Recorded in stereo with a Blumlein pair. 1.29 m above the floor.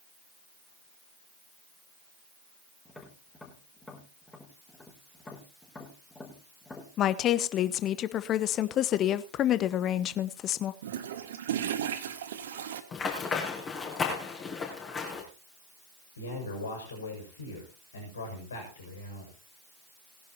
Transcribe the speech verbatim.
My taste leads me to prefer the simplicity of primitive arrangements this morning. The anger washed away the fear and brought him back to reality.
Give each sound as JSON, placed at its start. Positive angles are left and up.
{"t": 2.9, "sound": "tapping", "azimuth_deg": 15, "distance_m": 4.5}
{"t": 7.0, "sound": "a woman speaking", "azimuth_deg": 30, "distance_m": 1.1}
{"t": 10.8, "sound": "a toilet flushing", "azimuth_deg": -60, "distance_m": 2.0}
{"t": 12.9, "sound": "running footsteps", "azimuth_deg": 25, "distance_m": 5.0}
{"t": 16.2, "sound": "a man speaking", "azimuth_deg": 70, "distance_m": 6.5}